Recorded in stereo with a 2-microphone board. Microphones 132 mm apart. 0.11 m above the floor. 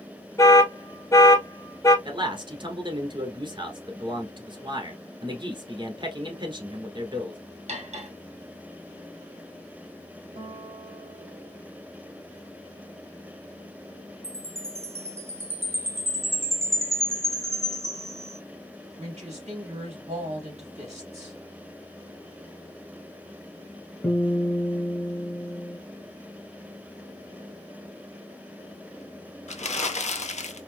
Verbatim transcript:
At last, he tumbled him into a goose house that belonged to the squire, and the geese began pecking and pinching him with their bills. Winch's fingers balled into fists.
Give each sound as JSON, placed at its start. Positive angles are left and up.
{"t": 0.4, "sound": "an alarm", "side_deg": 25, "distance_m": 1.1}
{"t": 2.0, "sound": "a man speaking", "side_deg": -40, "distance_m": 1.3}
{"t": 7.7, "sound": "cutlery clinking", "side_deg": -65, "distance_m": 1.9}
{"t": 10.3, "sound": "a guitar", "side_deg": -50, "distance_m": 2.0}
{"t": 14.2, "sound": "a chime", "side_deg": -20, "distance_m": 1.2}
{"t": 19.0, "sound": "a woman speaking", "side_deg": -60, "distance_m": 2.5}
{"t": 24.0, "sound": "a guitar", "side_deg": 10, "distance_m": 1.3}
{"t": 29.5, "sound": "crumpling", "side_deg": 65, "distance_m": 0.7}